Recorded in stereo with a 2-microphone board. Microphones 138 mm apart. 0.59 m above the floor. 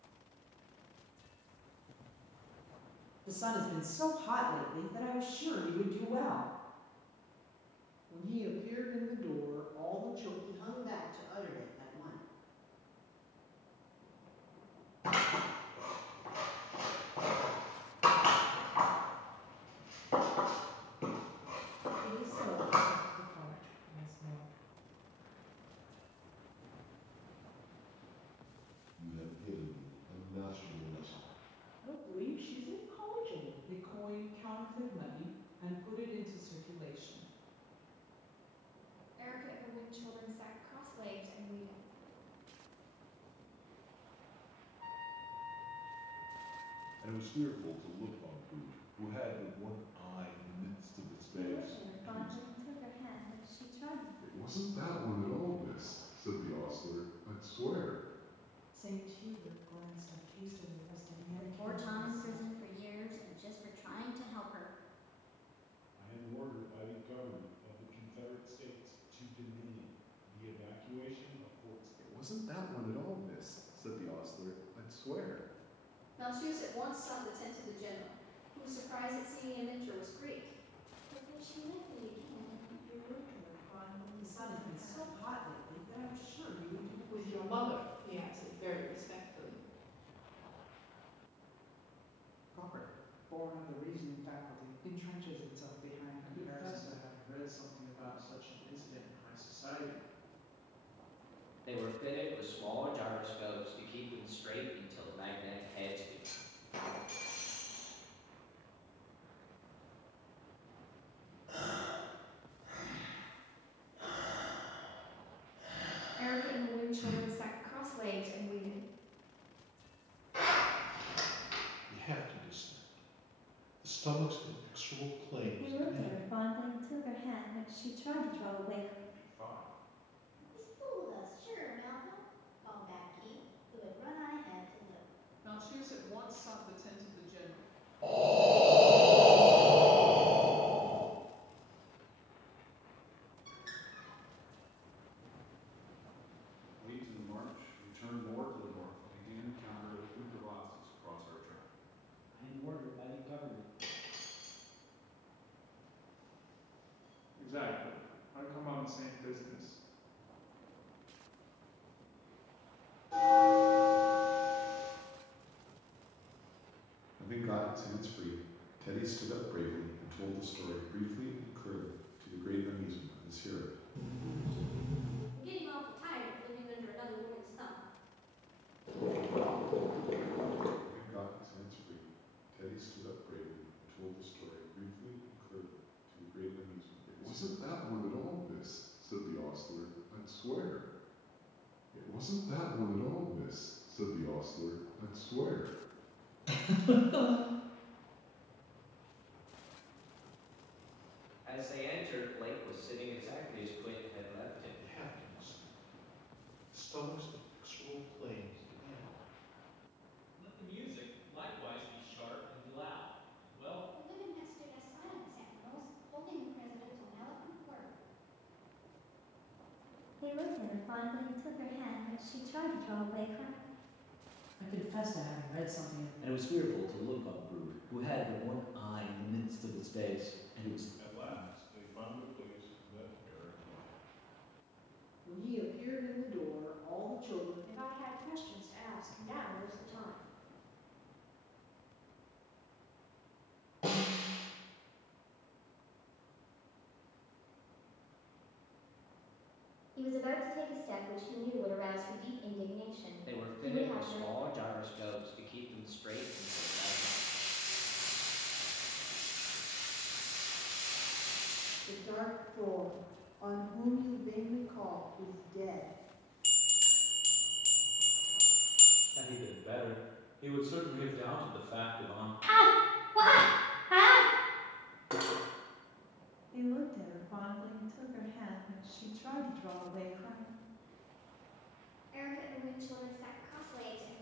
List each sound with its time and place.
3.3 s a woman speaking: 40° right (ahead or behind), 0.9 m; by 6.5 s 55° left (ahead or behind), 1.4 m
8.1 s a woman speaking: 30° right (ahead or behind), 0.8 m
10.4 s a man speaking: 30° left (ahead or behind), 1.2 m
15.0 s scissors: 60° left (ahead or behind), 1.6 m
22.0 s a woman speaking: 30° right (ahead or behind), 0.6 m
29.0 s a man speaking: 60° right (ahead or behind), 1.6 m
31.8 s a woman speaking: 10° left (ahead or behind), 0.8 m
33.7 s a woman speaking: 30° right (ahead or behind), 1.3 m
39.2 s a woman speaking: 35° right (ahead or behind), 0.7 m
44.8 s a trumpet: 65° right (ahead or behind), 0.9 m
47.0 s a man speaking: 20° right (ahead or behind), 0.6 m
51.4 s a woman speaking: 25° left (ahead or behind), 0.8 m
54.2 s a man speaking: 20° left (ahead or behind), 1.9 m
58.7 s a woman speaking: 35° right (ahead or behind), 1.0 m
61.4 s a woman speaking: 20° left (ahead or behind), 0.6 m
66.0 s a man speaking: 50° right (ahead or behind), 1.9 m
72.0 s a man speaking: 5° right (ahead or behind), 0.7 m
76.2 s a woman speaking: 20° right (ahead or behind), 1.0 m
81.3 s a woman speaking: 35° left (ahead or behind), 1.6 m
82.9 s a woman speaking: 35° left (ahead or behind), 1.3 m
84.2 s a woman speaking: 20° left (ahead or behind), 2.0 m
87.1 s a woman speaking: 50° left (ahead or behind), 1.3 m
92.5 s a man speaking: 40° left (ahead or behind), 0.9 m
96.2 s a woman speaking: 25° left (ahead or behind), 1.2 m
101.7 s a man speaking: 25° left (ahead or behind), 1.2 m
106.2 s a clunk: 70° left (ahead or behind), 0.6 m
111.5 s a gasp: 70° right (ahead or behind), 0.7 m
116.2 s a woman speaking: 15° left (ahead or behind), 1.0 m
120.3 s a zipper: 50° left (ahead or behind), 2.0 m
121.9 s a man speaking: 50° right (ahead or behind), 0.8 m
125.6 s a woman speaking: 50° left (ahead or behind), 0.9 m
129.0 s a man speaking: 20° right (ahead or behind), 1.0 m
130.5 s a woman speaking: 55° left (ahead or behind), 1.8 m
135.4 s a woman speaking: 20° right (ahead or behind), 0.7 m
138.0 s breathing: 40° right (ahead or behind), 0.7 m
143.4 s a bird: 70° right (ahead or behind), 0.7 m
146.8 s a man speaking: 25° right (ahead or behind), 1.0 m
152.3 s a man speaking: 40° right (ahead or behind), 0.9 m
153.8 s cutlery clinking: 70° left (ahead or behind), 0.6 m
157.4 s a woman speaking: 25° left (ahead or behind), 1.0 m
163.1 s a bell: 5° left (ahead or behind), 1.6 m
167.2 s a man speaking: 20° right (ahead or behind), 0.8 m
173.9 s an alarm clock: 70° right (ahead or behind), 0.6 m
175.3 s a woman speaking: 5° right (ahead or behind), 1.3 m
178.9 s boiling: 45° left (ahead or behind), 0.5 m
180.8 s a man speaking: 10° left (ahead or behind), 1.3 m
187.1 s a man speaking: 30° left (ahead or behind), 0.8 m
191.9 s a man speaking: 60° left (ahead or behind), 1.3 m
196.5 s a giggle: 45° left (ahead or behind), 0.6 m
201.4 s a man speaking: 10° left (ahead or behind), 1.3 m
204.8 s a man speaking: 15° left (ahead or behind), 1.5 m
210.4 s a man speaking: 60° left (ahead or behind), 1.8 m
214.0 s a woman speaking: 35° right (ahead or behind), 1.5 m
220.2 s a woman speaking: 25° right (ahead or behind), 0.8 m
224.6 s a woman speaking: 25° right (ahead or behind), 1.6 m
226.2 s a man speaking: 25° left (ahead or behind), 0.7 m
231.0 s a man speaking: 10° left (ahead or behind), 1.1 m
235.2 s a woman speaking: 40° left (ahead or behind), 1.1 m
237.7 s a woman speaking: 25° left (ahead or behind), 1.8 m
243.8 s a snare drum: 60° left (ahead or behind), 1.6 m
250.0 s a woman speaking: 25° left (ahead or behind), 1.3 m
253.3 s a man speaking: 30° left (ahead or behind), 0.7 m
256.1 s frying: 5° right (ahead or behind), 1.5 m
261.9 s a woman speaking: 30° left (ahead or behind), 1.1 m
266.4 s a bell: 80° left, 0.6 m
269.1 s a man speaking: 40° right (ahead or behind), 1.4 m
272.4 s a scream: 15° right (ahead or behind), 0.7 m
275.1 s cutlery clinking: 40° right (ahead or behind), 0.9 m
276.5 s a woman speaking: centre (ahead or behind), 1.0 m
282.1 s a woman speaking: 15° left (ahead or behind), 1.8 m